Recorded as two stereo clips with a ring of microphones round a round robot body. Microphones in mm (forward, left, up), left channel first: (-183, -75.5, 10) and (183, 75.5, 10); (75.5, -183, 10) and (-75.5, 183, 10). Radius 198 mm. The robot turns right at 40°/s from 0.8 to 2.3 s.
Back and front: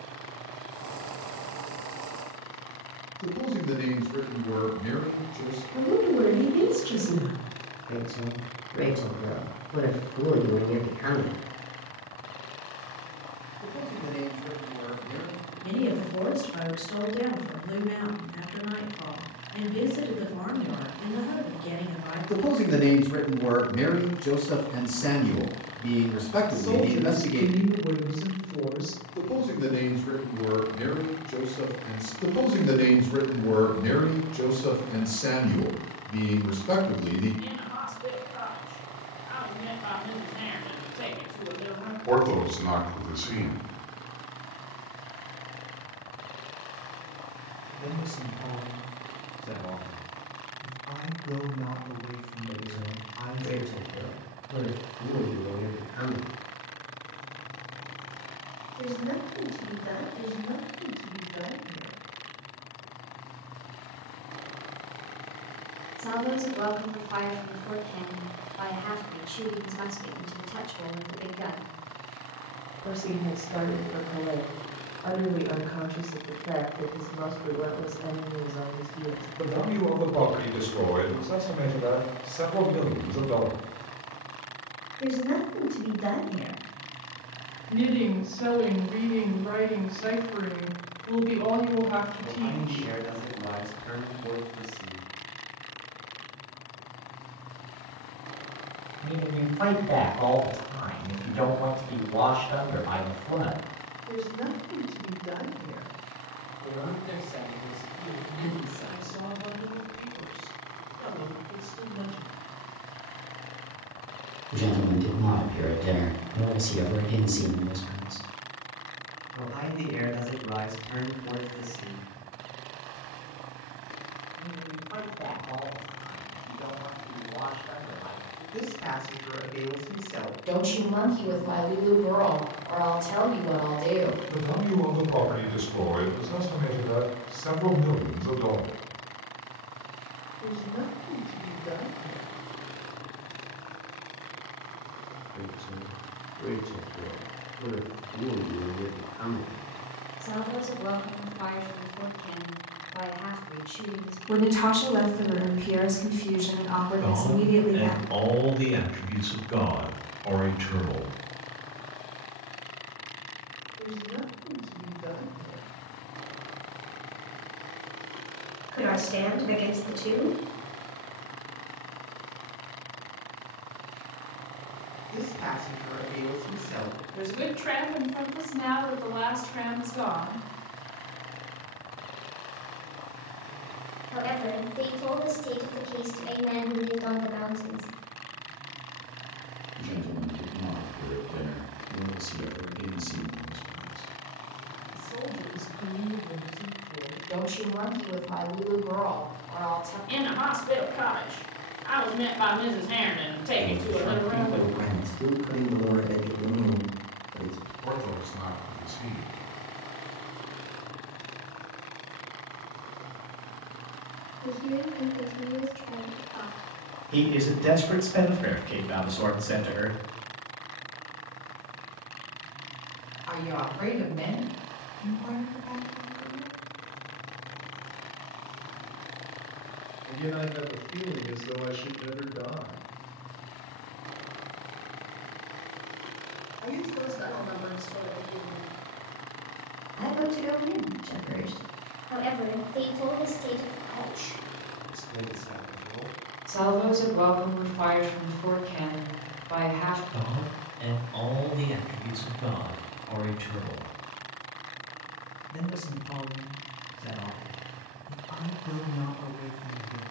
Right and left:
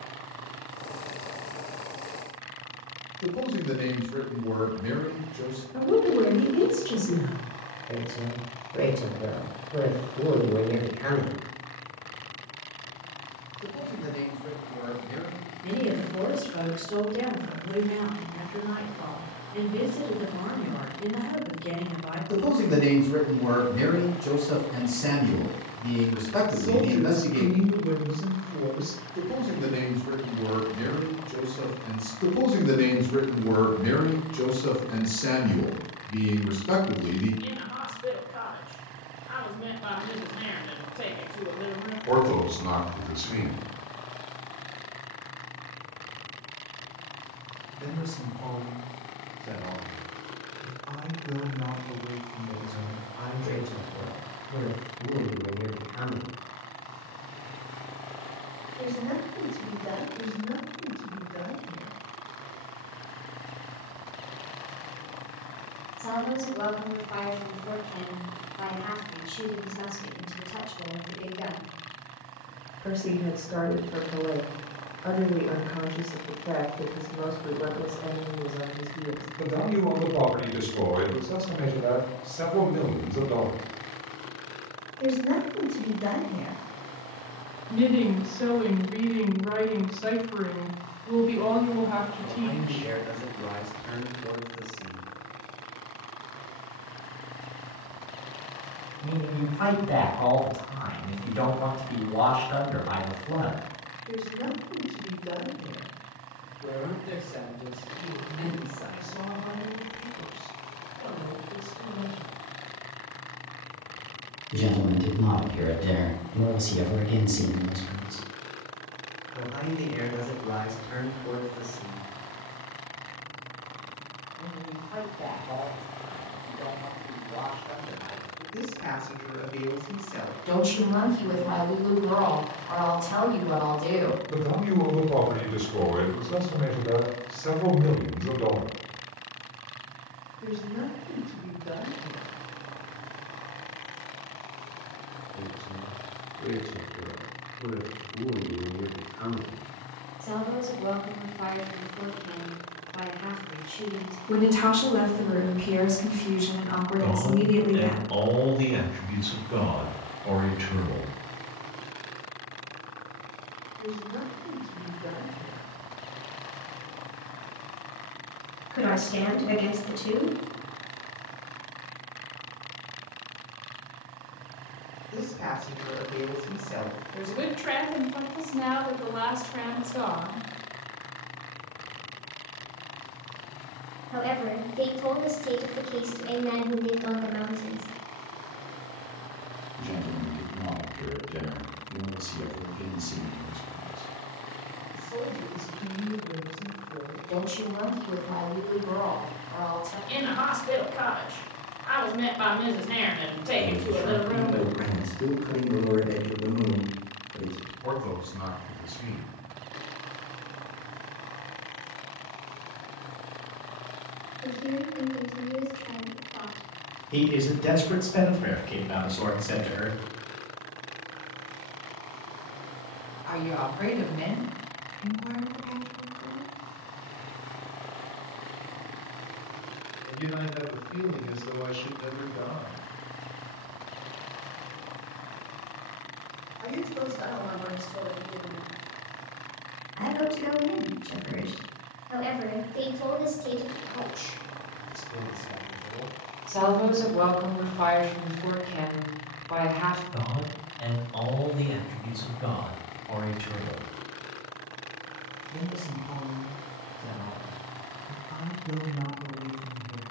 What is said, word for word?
Supposing the names written were Mary, Joseph. I wonder where he is just now. Rachel, Rachel, girl. What a fool you were near becoming. Supposing the names written were Mary. Many of the forest folk stole down from Blue Mountain after nightfall and visited the farmyard in the hope of getting a bite. Supposing the names written were Mary, Joseph, and Samuel, being respectively Soldiers, the investigators. Green wings and floors. Supposing the names written were Mary, Joseph, and supposing the names written were Mary, Joseph, and Samuel, being respectively the in a hospital cottage. I was met by Missus Harrington to take me to a little room. Porthos knocked with his hand. Emerson Palmer, said Arthur. If I go not away from those men, I'm Rachel, girl. What a fool you were near becoming. There's nothing to be done. There's nothing to be done here. Salvo's welcomed the fire from the fort cannon by a half-breed shooting his musket into the touch hole with the big gun. Percy had started for Calais, utterly unconscious of the fact that his most relentless enemy was on his heels. The value of the property destroyed was estimated at several millions of dollars. There's nothing to be done here. Knitting, sewing, reading, writing, ciphering will be all you will have to Behind teach. The air as it rise, turn towards the sea. Meaning you fight back all the time if you don't want to be washed under by the flood. There's nothing to be done here. Where aren't there samples? You hens I saw about in the papers. Hello, Crystal Measurement. The gentleman did not appear at dinner, nor was he ever again seen in those parts. Behind the air does it rise, turn towards the sea. Meaning you fight back all the time if you don't want to be washed under by the flood. This passenger avails himself. Don't you monkey with my Lulu girl, or I'll tell you what I'll do. The value of the property destroyed was estimated at several millions of dollars. There's nothing to be done here. Rachel, Rachel, girl, what a fool you were near becoming. Salvos of welcome were fired from the fort cannon by a half-breed shooting his... When Natasha left the room, Pierre's confusion and awkwardness God immediately and vanished. All the attributes of God are eternal. There's nothing to be done here. Could I stand against the two? This passenger avails himself. There's a good tramp in front of us now that the last tramp is gone. However, they told the state of the case to a man who lived on the mountains. The gentleman did not appear at dinner, nor was he ever again seen in those parts. The soldiers cleaned the wings and floor. Don't you monkey with my Lulu girl, or I'll tell... In a hospital cottage. I was met by Missus Harrington to take me to a little room with... granite still cutting the lower edge of the moon, but it's... Porthos knocked with his hand. The hearing and continuous trend of thought. He is a desperate spendthrift, Kate Vavasor said to her. Are you afraid of men? Inquired the bachelor girl. And yet I have a feeling as though I should never die. Are your twins done? Oh, my word, sort of forgiven me. I vote to go in, Jeff urged. However, they told the state of... Ouch! Exclaimed the sappy girl. Salvos of welcome were fired from the fort cannon by a half... God and all the attributes of God are eternal. Emerson Palmer, said Arthur, if I go not away from here,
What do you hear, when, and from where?
3.2 s a man speaking: 130° right, 1.0 m
5.7 s a woman speaking: straight ahead, 0.8 m
7.9 s a woman speaking: 145° right, 1.2 m
13.6 s a man speaking: 100° right, 1.1 m
15.6 s a woman speaking: 170° left, 1.0 m
22.3 s a man speaking: 145° right, 1.1 m
26.5 s a woman speaking: 140° left, 0.8 m
29.1 s a man speaking: 165° left, 0.8 m
32.2 s a man speaking: 110° right, 0.9 m
37.4 s a woman speaking: 45° left, 1.3 m
42.1 s a man speaking: 50° left, 0.8 m
47.8 s a man speaking: 155° left, 1.3 m
52.5 s a woman speaking: 90° right, 1.4 m
58.8 s a woman speaking: 35° left, 1.8 m
60.1 s a woman speaking: 5° right, 1.9 m
66.0 s a woman speaking: 25° right, 0.9 m
72.8 s a woman speaking: 30° left, 1.1 m
79.4 s a man speaking: 65° left, 0.8 m
85.0 s a woman speaking: 5° left, 1.4 m
87.7 s a woman speaking: 25° left, 1.0 m
92.2 s a man speaking: 15° left, 1.6 m
99.0 s a man speaking: straight ahead, 2.0 m
104.1 s a woman speaking: 55° left, 0.8 m
106.6 s a man speaking: 100° right, 1.1 m
108.0 s a woman speaking: 40° right, 1.2 m
114.5 s a man speaking: 40° left, 1.9 m
119.3 s a man speaking: 10° right, 1.8 m
124.4 s a man speaking: 20° left, 0.9 m
128.5 s a woman speaking: 70° right, 0.9 m
130.4 s a woman speaking: 35° right, 1.4 m
134.3 s a man speaking: 55° left, 1.6 m
140.4 s a woman speaking: 165° left, 0.8 m
145.3 s a woman speaking: 120° right, 1.4 m
150.2 s a woman speaking: 105° right, 1.0 m
154.3 s a woman speaking: 45° right, 0.8 m
157.0 s a man speaking: 30° left, 1.3 m
163.8 s a woman speaking: 100° left, 0.8 m
168.7 s a woman speaking: 15° right, 1.4 m
175.1 s a woman speaking: 5° right, 1.9 m
177.1 s a woman speaking: 25° left, 1.0 m
184.1 s a woman speaking: 125° left, 0.8 m
189.8 s a man speaking: 25° left, 1.5 m
194.9 s a woman speaking: 20° left, 1.8 m
197.3 s a woman speaking: 60° right, 1.1 m
200.1 s a woman speaking: 160° right, 1.3 m
203.6 s a man speaking: 25° right, 0.8 m
207.8 s a man speaking: 40° left, 2.0 m
214.4 s a woman speaking: 50° left, 1.7 m
217.1 s a man speaking: 10° right, 0.9 m
223.3 s a woman speaking: 55° right, 1.3 m
230.1 s a man speaking: 90° right, 1.3 m
236.6 s a woman speaking: 170° right, 1.2 m
239.9 s a woman speaking: 35° right, 1.5 m
242.1 s a woman speaking: 75° left, 1.0 m
243.8 s a man speaking: 40° left, 1.7 m
246.5 s a woman speaking: 45° left, 1.6 m
250.1 s a man speaking: 10° left, 1.7 m
255.5 s a man speaking: 175° left, 1.2 m